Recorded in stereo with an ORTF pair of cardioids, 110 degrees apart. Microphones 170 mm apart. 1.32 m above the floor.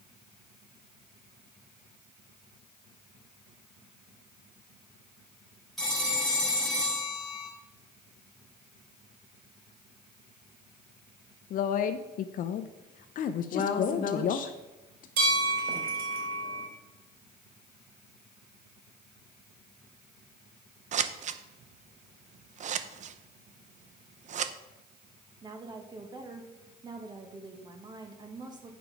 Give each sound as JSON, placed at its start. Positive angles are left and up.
{"t": 5.8, "sound": "a phone ringing", "azimuth_deg": 0, "distance_m": 3.0}
{"t": 11.5, "sound": "a woman speaking", "azimuth_deg": 55, "distance_m": 0.6}
{"t": 13.5, "sound": "a woman speaking", "azimuth_deg": 55, "distance_m": 1.7}
{"t": 15.2, "sound": "a bell", "azimuth_deg": -65, "distance_m": 4.5}
{"t": 20.9, "sound": "scissors", "azimuth_deg": -45, "distance_m": 0.7}
{"t": 25.4, "sound": "a woman speaking", "azimuth_deg": -25, "distance_m": 2.0}